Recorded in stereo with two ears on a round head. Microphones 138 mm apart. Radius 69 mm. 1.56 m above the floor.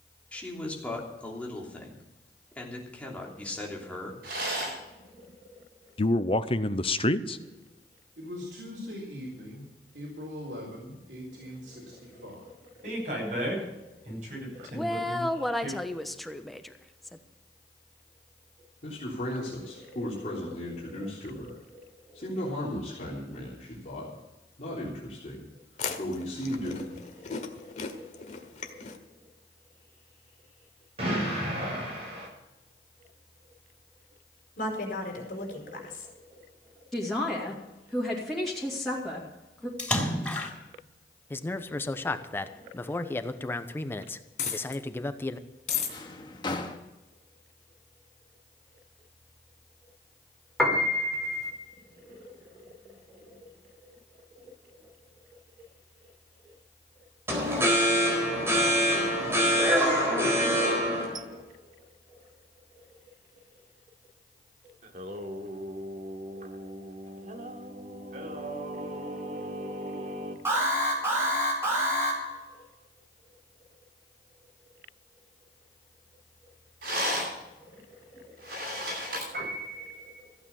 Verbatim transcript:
She was but a little thing, and it cannot be said of her. You were walking in the streets? It was Tuesday evening, April eleventh, eighteen sixty-five. Hey, Kaiberg, entreated Tim. Well, what I tell you is true, Major, said Mister Francis, who was presently introduced to her, seemed a harmless kind of man, she thought. Not interesting, though he seemed to... Matvey nodded at the looking glass. Desire, who had finished his supper... His nerves were so shocked that, before he had looked around three minutes, he decided to give up the...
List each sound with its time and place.
0.3 s a man speaking: 10° left (ahead or behind), 3 m
4.2 s a rattle: 65° right (ahead or behind), 6 m
6.0 s a man speaking: 35° left (ahead or behind), 0.5 m
8.2 s a man speaking: 80° right, 4 m
12.8 s a man speaking: 50° right (ahead or behind), 9.5 m
14.7 s a woman speaking: centre (ahead or behind), 1.1 m
18.8 s a man speaking: 45° left (ahead or behind), 3.5 m
25.8 s chewing: 45° left (ahead or behind), 1.6 m
31.0 s an explosion: 40° right (ahead or behind), 7.5 m
34.6 s a woman speaking: 55° left (ahead or behind), 5 m
36.9 s a man speaking: centre (ahead or behind), 2.5 m
39.8 s a splash: 10° left (ahead or behind), 3.5 m
41.3 s a man speaking: 15° left (ahead or behind), 0.9 m
44.4 s a dropped coin: 50° left (ahead or behind), 3 m
45.9 s a drawer: 30° left (ahead or behind), 1.4 m
50.6 s a piano: 5° left (ahead or behind), 4.5 m
57.3 s an alarm: 15° right (ahead or behind), 4 m
61.1 s a squeak: 25° right (ahead or behind), 0.5 m
64.8 s singing: 50° right (ahead or behind), 1.7 m
70.5 s an alarm: 15° right (ahead or behind), 5 m
76.8 s a rattle: 60° right (ahead or behind), 9.5 m
79.3 s a piano: 60° right (ahead or behind), 9.5 m